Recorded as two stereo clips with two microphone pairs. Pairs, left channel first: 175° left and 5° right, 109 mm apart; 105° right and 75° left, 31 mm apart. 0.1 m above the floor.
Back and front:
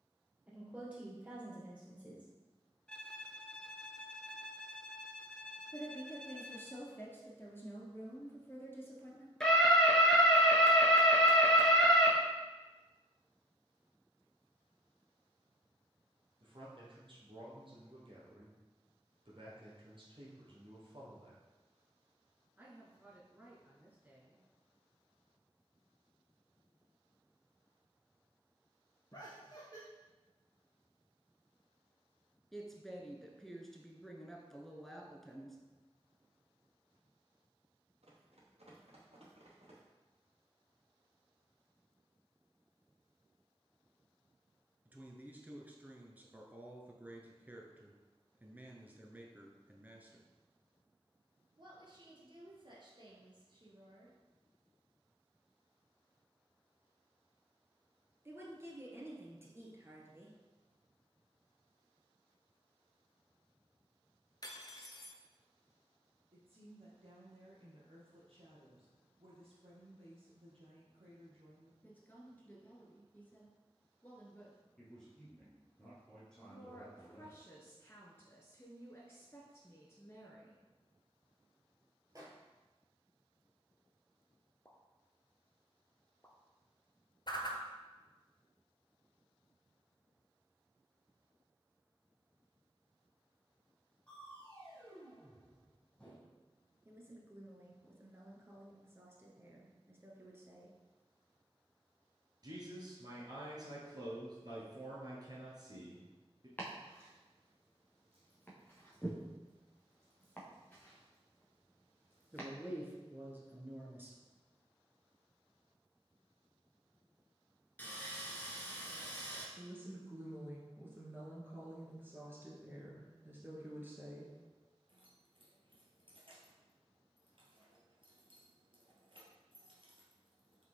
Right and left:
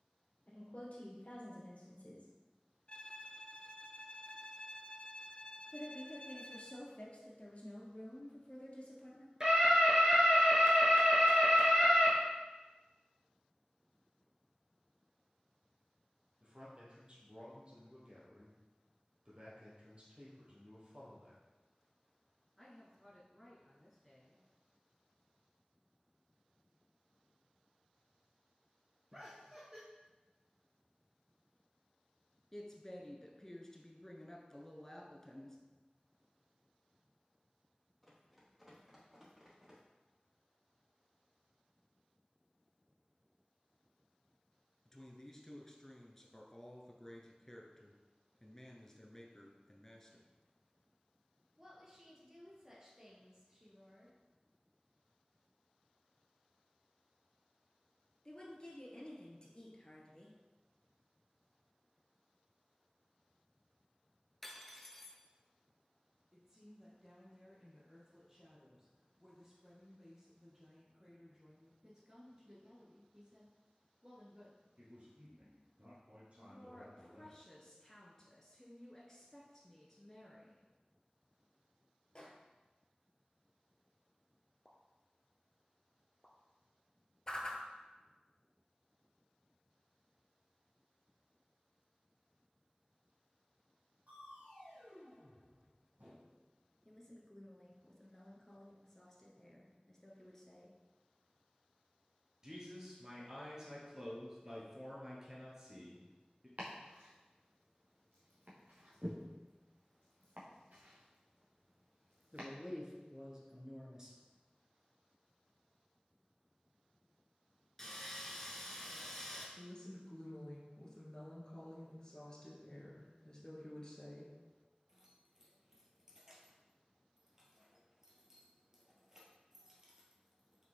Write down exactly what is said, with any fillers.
I can quote to you thousands of instances. Could it be that things were so fixed that there was no room for further disappointment? The front entrance broadens into a gallery. The back entrance tapers into a funnel neck. I have got it right on this day. It's Betty that appears to be bringing up the little Appletons. Between these two extremes are all the grades of character, and man is their maker and master. What was she to do with such things? She roared. They wouldn't give you anything to eat, hardly. It seemed that down there in the earthlit shadows, where the spreading base of the giant crater joined. It's gone into the gallery, he said. Well and good. It was evening, not quite time to wrap the precious countess, whom you expect me to marry. He listened gloomily, with a melancholy, exhausted air, as though he would say, Jesus, my eyes I close, thy form I cannot see. The relief was enormous. He listened gloomily, with a melancholy and exhausted air, as though he would say,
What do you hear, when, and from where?
0.5 s a woman speaking: 80° right, 2.5 m
2.9 s a violin: 105° right, 0.5 m
5.7 s a woman speaking: 120° right, 1.7 m
9.4 s a scream: 100° left, 1.6 m
16.4 s a man speaking: 25° left, 2.5 m
22.6 s a man speaking: 5° right, 1.5 m
29.1 s laughter: 125° left, 3 m
32.5 s a woman speaking: 100° right, 1.1 m
38.0 s running footsteps: 20° right, 2.5 m; by 39.8 s straight ahead, 3.5 m
44.9 s a man speaking: 55° right, 1.1 m
51.6 s a woman speaking: 5° left, 2 m
58.2 s a woman speaking: 60° right, 1.7 m
64.4 s cutlery clinking: 175° left, 0.8 m
66.3 s a woman speaking: straight ahead, 3 m
71.8 s a woman speaking: 115° left, 1.4 m
74.8 s a man speaking: 95° left, 2.5 m
76.4 s a woman speaking: 165° right, 1.1 m
82.2 s a microwave: 50° right, 1.9 m
84.7 s a pop: 135° right, 0.7 m
87.3 s a whoosh: 160° right, 0.9 m
94.1 s crushing: 95° left, 2.5 m
96.8 s a woman speaking: 45° right, 1.4 m
102.4 s a man speaking: 10° left, 2 m
106.6 s chopping: 105° left, 2.5 m
112.3 s a man speaking: 35° left, 1.3 m
117.8 s sawing: 155° right, 1.4 m
119.6 s a woman speaking: 60° right, 2 m
124.9 s keys jangling: 5° left, 1.8 m